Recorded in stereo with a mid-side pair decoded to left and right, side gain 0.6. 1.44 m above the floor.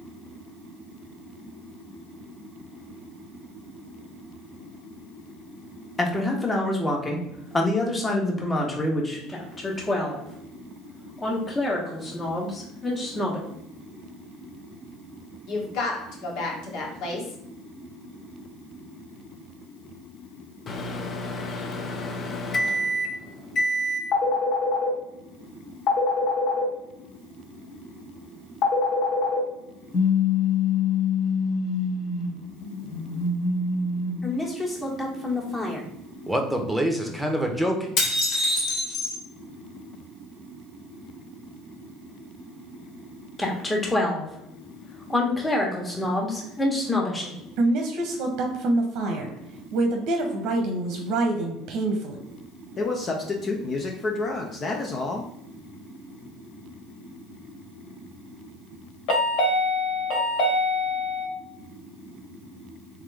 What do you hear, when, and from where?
6.0 s a man speaking: 15° left, 1.2 m
9.3 s a woman speaking: 30° left, 1.3 m
15.5 s a woman speaking: 65° left, 1.7 m
20.7 s a microwave: 35° left, 0.7 m
24.1 s a phone ringing: 60° left, 1.7 m
29.9 s a pop: 55° left, 1.9 m
34.2 s a woman speaking: 20° left, 1.4 m
36.3 s a man speaking: straight ahead, 1.0 m
38.0 s dishes clattering: 65° left, 2.0 m
43.4 s a woman speaking: 15° left, 1.3 m
47.6 s a woman speaking: 70° right, 0.8 m
52.8 s a man speaking: 35° left, 0.6 m
59.1 s a chime: 70° left, 2 m